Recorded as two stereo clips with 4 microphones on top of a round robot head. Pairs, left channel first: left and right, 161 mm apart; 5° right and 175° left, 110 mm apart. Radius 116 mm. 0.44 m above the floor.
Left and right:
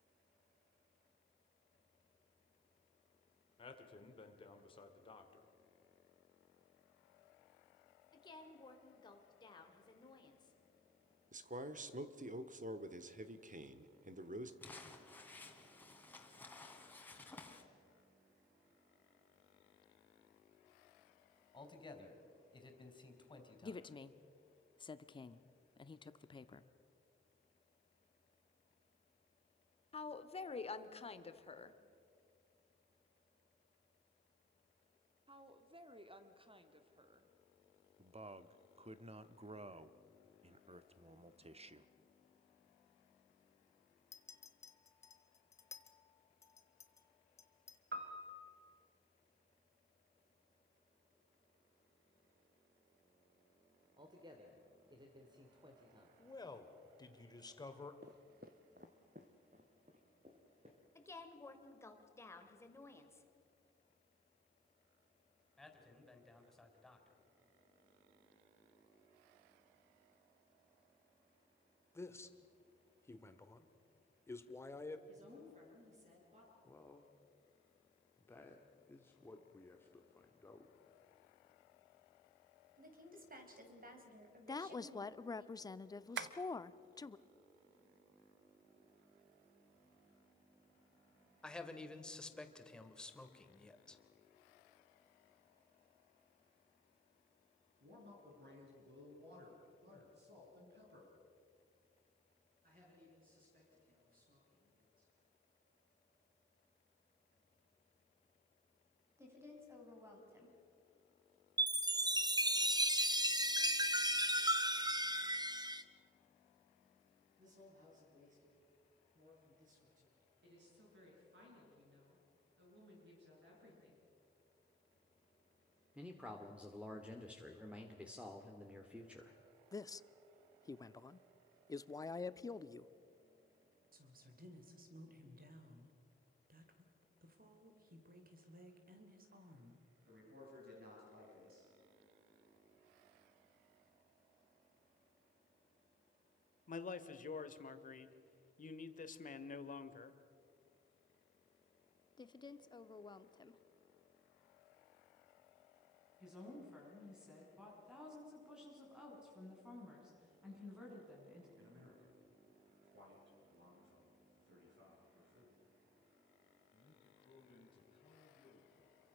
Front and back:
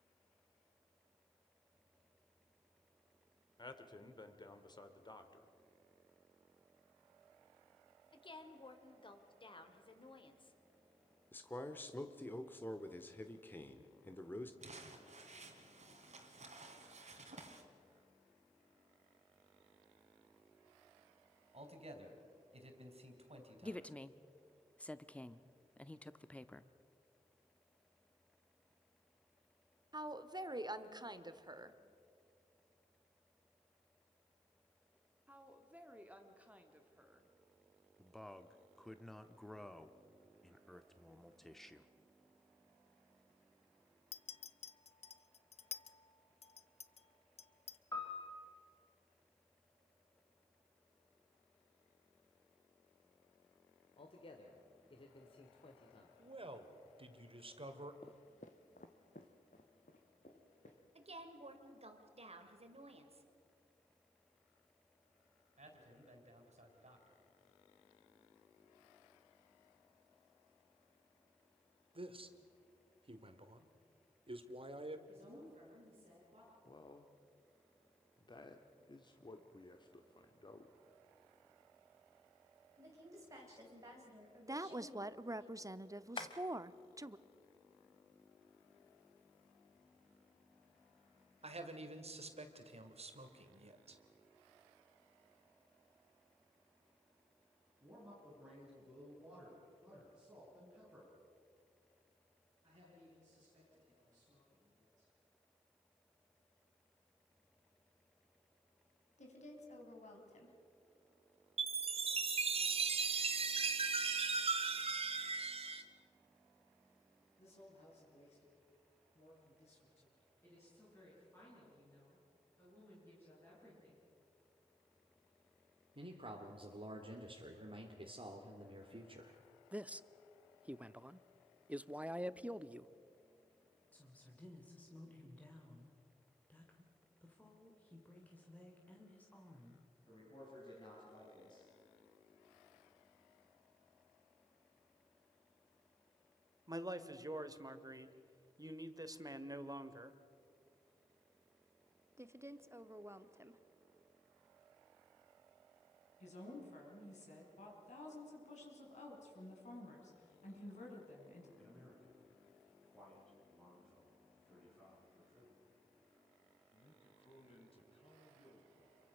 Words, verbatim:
Atherton bent down beside the doctor. Again, Warden gulped down his annoyance. The squire smote the oak floor with his heavy cane, and the rose... Altogether, it had been seen twenty times. Give it to me, said the king, and he took the paper. How very unkind of her. How very unkind of her. The bug could not grow in Earth's normal tissue. Altogether, it had been seen twenty times. Well, did you discover... Again, Wharton gulped down his annoyance. Atherton bent down beside the doctor. This, he went on, is why I have... His own firm said what? Well, that is what we have to find out. The king dispatched his ambassador... That was what a representative was for, to... I haven't even suspected him of smoking yet. Warm up the brains with a little water, butter, salt, and pepper. I haven't even suspected him of smoking yet. Diffidence overwhelmed him. This old house is wasted. More than this one. It is still very fine, you know. The woman gives us everything. Many problems of large industry remain to be solved in the near future. This, he went on, is why I appeal to you. So Sardinus smote him down, that the fall he brake his leg and his arm. The reporter did not like this. My life is yours, Marguerite. You need this man no longer. Diffidence overwhelmed him. His own firm, he said, bought thousands of bushels of oats from the farmers and converted them into... In America, quiet, wonderful, thirty-five per foot.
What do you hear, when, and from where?
3.6 s a man speaking: 35° left, 2 m
8.1 s a woman speaking: 30° left, 2.5 m
11.3 s a man speaking: 70° right, 1.3 m
14.6 s crumpling: 170° left, 2.5 m
21.5 s a man speaking: 150° left, 3.5 m
23.6 s a woman speaking: 65° left, 0.8 m
29.9 s a woman speaking: 135° left, 1.5 m
35.3 s a woman speaking: 115° right, 1.6 m
38.0 s a man speaking: 90° right, 1.0 m
44.1 s a clink: 15° left, 0.7 m
47.9 s a piano: 70° right, 1.7 m
54.0 s a man speaking: 30° right, 1.8 m
56.2 s a man speaking: 155° left, 2.5 m
58.0 s footsteps: 65° right, 0.5 m; by 60.8 s 30° right, 3.5 m
61.0 s a woman speaking: 165° left, 2 m
65.6 s a man speaking: straight behind, 4.5 m
72.0 s a man speaking: 160° left, 1.9 m
75.1 s a woman speaking: 135° right, 7 m
76.7 s a man speaking: 15° left, 1.3 m
82.8 s a woman speaking: 115° right, 4 m
84.5 s a woman speaking: 140° left, 0.8 m
86.2 s tapping: 65° right, 0.7 m
91.4 s a man speaking: 175° left, 2.5 m
97.8 s a man speaking: 100° right, 8 m
102.6 s a man speaking: 120° right, 8 m
109.2 s a woman speaking: 15° right, 3.5 m
111.6 s a chime: 155° right, 1.2 m
117.4 s a man speaking: 40° right, 6.5 m
120.4 s a woman speaking: 75° right, 8.5 m
126.0 s a man speaking: 170° right, 1.9 m
129.7 s a man speaking: 115° left, 0.8 m
133.9 s a woman speaking: 80° right, 2.5 m
140.1 s a man speaking: 60° right, 4.5 m
146.7 s a man speaking: 120° left, 1.6 m
152.2 s a woman speaking: 130° left, 1.2 m
156.2 s a woman speaking: 5° right, 5.5 m
161.6 s a man speaking: 85° right, 7 m
166.7 s a man speaking: 25° left, 4 m